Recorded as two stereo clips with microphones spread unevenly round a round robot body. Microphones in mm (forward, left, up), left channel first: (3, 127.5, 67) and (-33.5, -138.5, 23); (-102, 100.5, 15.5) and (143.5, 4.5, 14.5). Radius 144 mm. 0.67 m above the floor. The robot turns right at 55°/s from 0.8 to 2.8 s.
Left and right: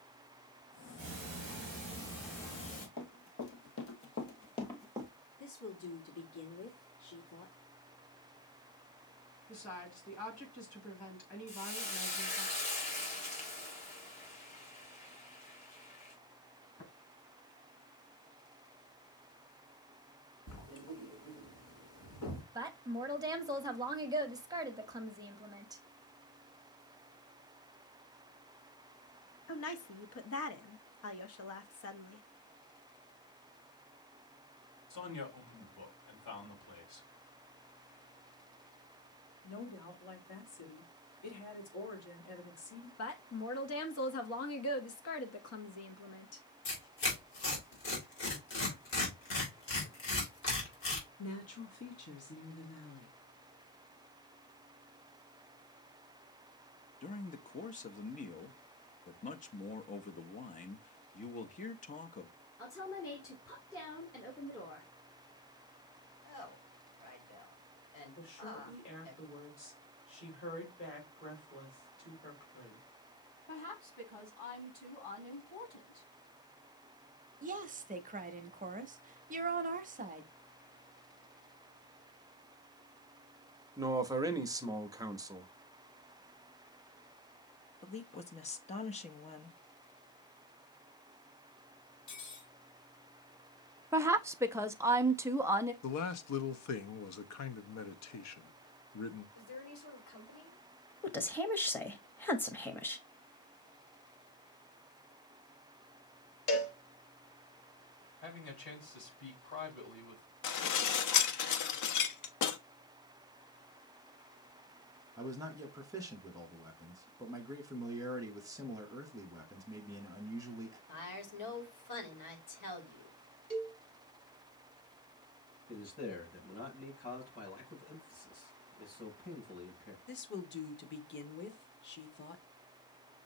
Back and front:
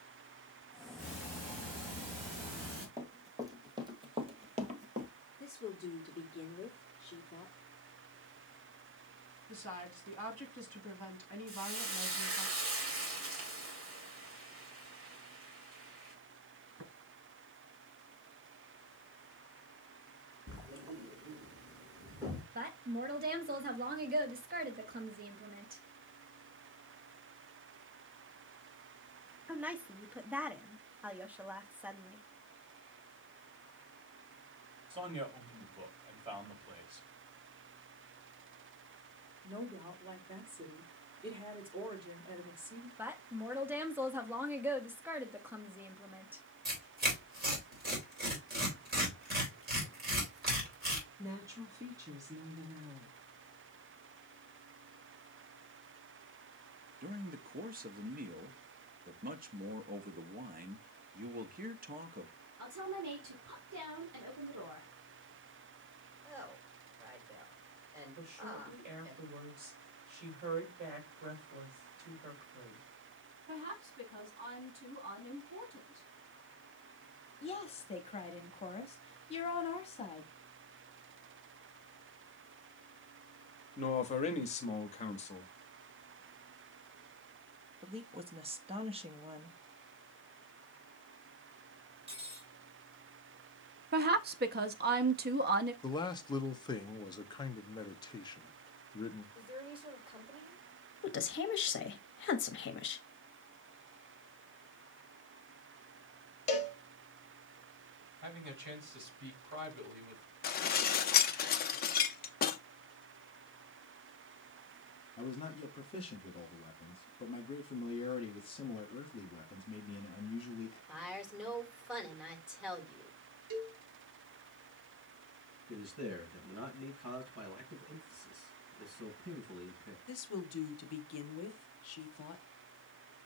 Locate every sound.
1.0 s ticking: 80° right, 2 m; by 2.9 s 20° left, 2 m
3.0 s running footsteps: 60° left, 1.9 m; by 5.1 s 30° right, 0.7 m
5.4 s a woman speaking: 95° left, 1.5 m
9.5 s a woman speaking: 15° left, 3 m
11.5 s frying: 15° left, 1.9 m
16.8 s tapping: 15° left, 3.5 m
20.5 s writing: 55° left, 2 m
22.6 s a woman speaking: 45° right, 1.0 m
29.5 s a woman speaking: 60° left, 1.1 m
34.9 s a man speaking: 50° left, 3 m
39.4 s a woman speaking: 50° left, 2 m
43.0 s a woman speaking: 60° left, 1.2 m
46.6 s tearing paper: 35° left, 3 m
51.2 s a woman speaking: 55° left, 1.5 m
57.0 s a man speaking: 20° left, 0.8 m
62.6 s a woman speaking: straight ahead, 1.9 m
66.2 s a woman speaking: 60° left, 2.5 m
68.2 s a woman speaking: 30° left, 3 m
73.5 s a woman speaking: 25° left, 4.5 m
77.4 s a woman speaking: 140° right, 0.8 m
83.8 s a man speaking: 150° right, 0.8 m
87.8 s a woman speaking: 20° left, 0.7 m
92.1 s cutlery clinking: 50° left, 2 m
93.9 s a woman speaking: 40° right, 0.5 m
95.8 s a man speaking: 90° left, 0.7 m
99.3 s a woman speaking: 50° left, 3 m
101.0 s a woman speaking: 175° left, 0.9 m
106.5 s a cowbell: 95° left, 1.2 m
108.2 s a man speaking: 25° left, 4 m
110.4 s dishes clattering: 105° left, 0.8 m
115.2 s a man speaking: 145° right, 1.2 m
120.9 s a woman speaking: 65° left, 2 m
123.5 s a cowbell: 5° right, 1.4 m
125.7 s a man speaking: 15° left, 4.5 m
130.1 s a woman speaking: 135° left, 1.0 m